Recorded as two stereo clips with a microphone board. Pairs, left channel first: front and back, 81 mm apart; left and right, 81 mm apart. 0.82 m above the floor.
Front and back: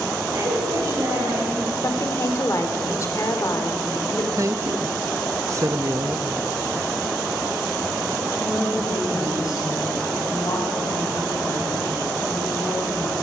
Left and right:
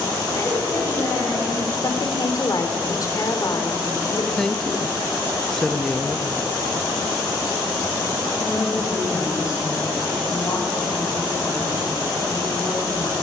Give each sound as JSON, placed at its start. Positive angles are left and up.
{"t": 0.3, "sound": "a woman speaking", "azimuth_deg": 130, "distance_m": 7.5}
{"t": 1.8, "sound": "a woman speaking", "azimuth_deg": 50, "distance_m": 3.0}
{"t": 4.4, "sound": "a woman speaking", "azimuth_deg": 170, "distance_m": 1.0}
{"t": 8.3, "sound": "a woman speaking", "azimuth_deg": 45, "distance_m": 6.5}